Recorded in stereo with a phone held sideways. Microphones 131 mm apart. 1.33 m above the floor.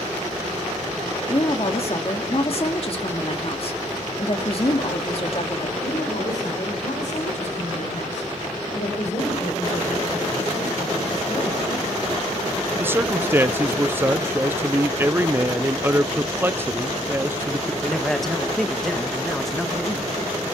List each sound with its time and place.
1.3 s a woman speaking: 50° left (ahead or behind), 2.5 m
5.8 s a woman speaking: 65° left (ahead or behind), 4.5 m
12.8 s a man speaking: 15° right (ahead or behind), 0.5 m
17.8 s a man speaking: centre (ahead or behind), 1.4 m